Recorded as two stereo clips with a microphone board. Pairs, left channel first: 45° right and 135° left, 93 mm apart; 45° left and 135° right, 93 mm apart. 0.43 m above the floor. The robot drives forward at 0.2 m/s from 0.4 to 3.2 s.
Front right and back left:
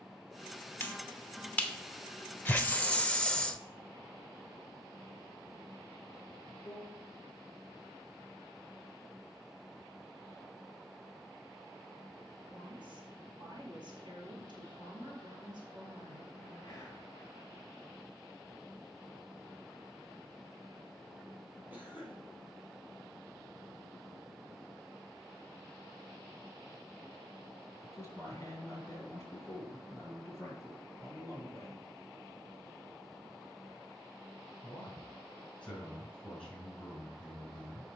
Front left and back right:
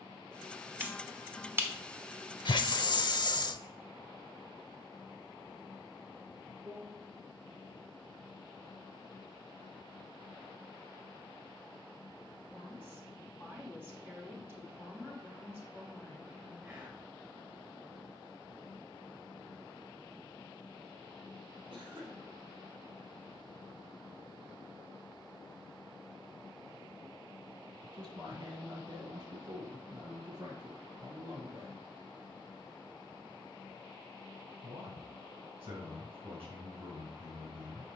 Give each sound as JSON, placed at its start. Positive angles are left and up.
{"t": 0.8, "sound": "a finger snap", "azimuth_deg": -85, "distance_m": 1.1}
{"t": 2.5, "sound": "a hiss", "azimuth_deg": 25, "distance_m": 0.6}
{"t": 6.7, "sound": "a piano", "azimuth_deg": -125, "distance_m": 1.6}
{"t": 12.4, "sound": "a woman speaking", "azimuth_deg": 160, "distance_m": 3.0}
{"t": 16.6, "sound": "whispering", "azimuth_deg": -95, "distance_m": 1.7}
{"t": 21.7, "sound": "a cough", "azimuth_deg": -155, "distance_m": 4.5}
{"t": 27.8, "sound": "a man speaking", "azimuth_deg": -100, "distance_m": 4.5}
{"t": 34.6, "sound": "a man speaking", "azimuth_deg": -120, "distance_m": 5.0}